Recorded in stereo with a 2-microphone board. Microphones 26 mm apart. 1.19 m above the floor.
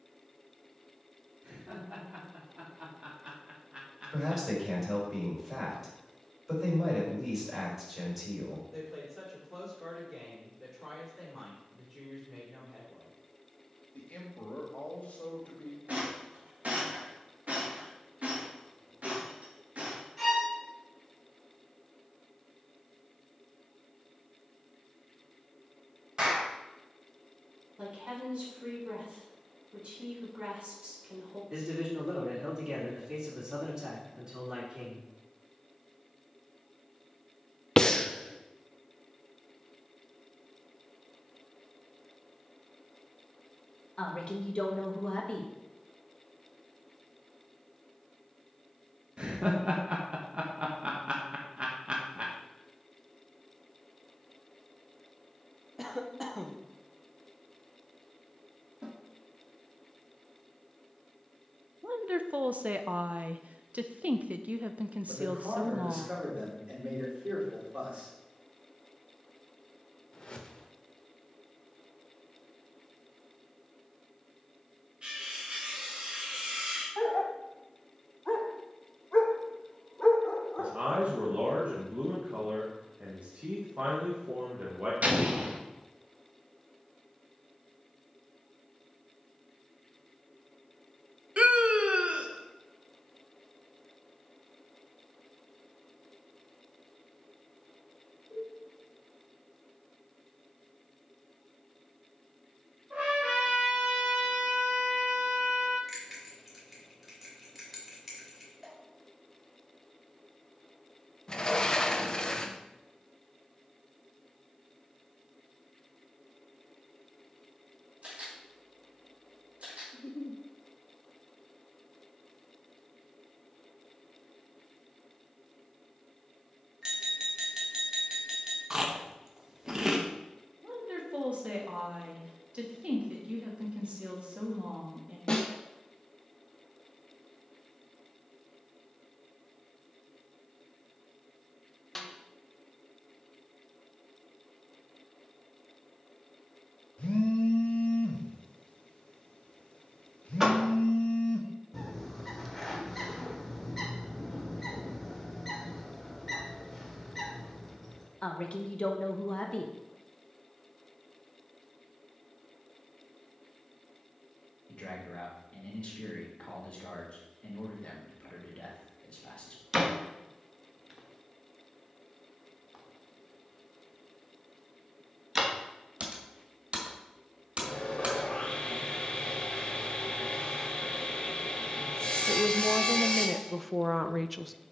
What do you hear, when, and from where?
1.4 s laughter: 60° right (ahead or behind), 4 m; by 4.5 s 30° right (ahead or behind), 1.9 m
4.1 s a man speaking: 15° right (ahead or behind), 4 m
8.7 s a woman speaking: 10° right (ahead or behind), 4 m
13.9 s a man speaking: 80° left, 1.9 m
15.9 s a rattle: 75° right (ahead or behind), 2.5 m
20.2 s a violin: 5° right (ahead or behind), 4 m
26.2 s a clap: 40° right (ahead or behind), 4 m
27.8 s a woman speaking: 50° right (ahead or behind), 3.5 m
31.5 s a man speaking: 25° right (ahead or behind), 3.5 m
37.8 s breathing: 30° left (ahead or behind), 0.6 m
44.0 s a woman speaking: 40° left (ahead or behind), 1.4 m
49.2 s laughter: 45° right (ahead or behind), 1.1 m
55.8 s a cough: 10° right (ahead or behind), 0.9 m
58.8 s a snare drum: 40° right (ahead or behind), 1.3 m
61.8 s a woman speaking: 80° right, 0.6 m
65.1 s a man speaking: 60° right (ahead or behind), 4 m
70.1 s a whoosh: 40° left (ahead or behind), 1.1 m
75.0 s cutlery clinking: 45° right (ahead or behind), 3 m
77.0 s a dog barking: 35° left (ahead or behind), 0.9 m
80.6 s a man speaking: 60° right (ahead or behind), 1.5 m
85.0 s an explosion: 80° right, 1.4 m
91.4 s a scream: 50° right (ahead or behind), 0.9 m
98.3 s a cowbell: 40° right (ahead or behind), 2.5 m
102.9 s a trumpet: 80° right, 3 m
105.9 s a bell: 5° right (ahead or behind), 2.5 m
108.6 s dripping: 20° right (ahead or behind), 4 m
111.3 s a sliding door: 30° left (ahead or behind), 0.7 m
118.0 s a camera shutter: 60° right (ahead or behind), 4.5 m
119.9 s a giggle: 60° left (ahead or behind), 0.7 m
126.8 s tapping: 25° right (ahead or behind), 1.9 m
128.7 s chewing: 20° right (ahead or behind), 0.9 m
130.6 s a woman speaking: 50° right (ahead or behind), 1.8 m
135.3 s a snare drum: 35° left (ahead or behind), 1.7 m
141.9 s a snare drum: 5° left (ahead or behind), 1.1 m
147.0 s a phone buzzing: 55° left (ahead or behind), 0.9 m
150.4 s a door slam: 25° right (ahead or behind), 1.6 m
151.7 s a bird: 5° left (ahead or behind), 1.6 m
158.2 s a woman speaking: 50° left (ahead or behind), 0.9 m
164.7 s a man speaking: 50° left (ahead or behind), 2 m
169.7 s a door slam: 10° right (ahead or behind), 1.2 m
176.0 s typing on a keyboard: 55° right (ahead or behind), 1.5 m
177.6 s sawing: 40° left (ahead or behind), 1.1 m
182.3 s a woman speaking: centre (ahead or behind), 0.5 m